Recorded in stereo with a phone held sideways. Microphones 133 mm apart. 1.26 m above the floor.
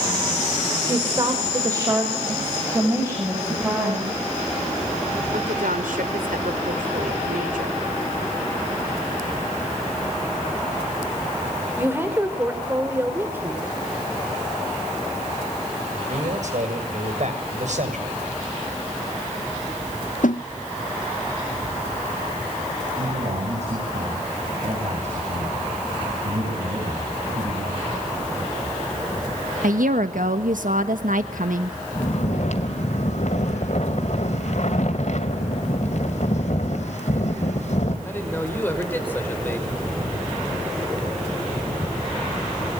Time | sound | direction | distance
0.8 | a woman speaking | 35° right (ahead or behind) | 4 m
5.3 | a woman speaking | 90° right | 4 m
11.8 | a woman speaking | 15° right (ahead or behind) | 4 m
15.9 | a man speaking | 65° right (ahead or behind) | 7 m
20.2 | a snare drum | 75° left (ahead or behind) | 0.7 m
23.0 | a man speaking | 55° right (ahead or behind) | 7.5 m
29.6 | a woman speaking | 85° right | 1.3 m
31.9 | snoring | 60° left (ahead or behind) | 2.5 m
38.0 | a man speaking | 15° left (ahead or behind) | 5 m